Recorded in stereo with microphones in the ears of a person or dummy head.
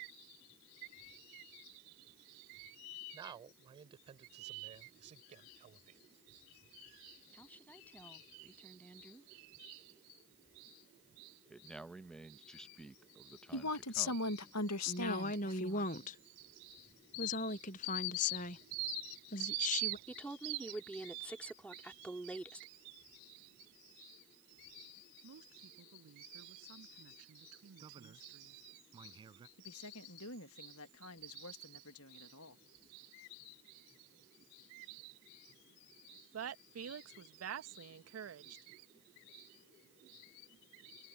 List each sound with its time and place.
3.1 s a man speaking: 20° right (ahead or behind); by 6.0 s 35° right (ahead or behind)
7.3 s a woman speaking: 5° left (ahead or behind)
11.5 s a man speaking: 5° left (ahead or behind)
13.5 s a woman speaking: 85° left
14.9 s a woman speaking: 35° left (ahead or behind)
20.1 s a woman speaking: centre (ahead or behind)
25.2 s a woman speaking: 70° right (ahead or behind)
27.8 s a man speaking: 25° right (ahead or behind)
29.6 s a woman speaking: 75° left (ahead or behind)
36.3 s a woman speaking: 70° right (ahead or behind)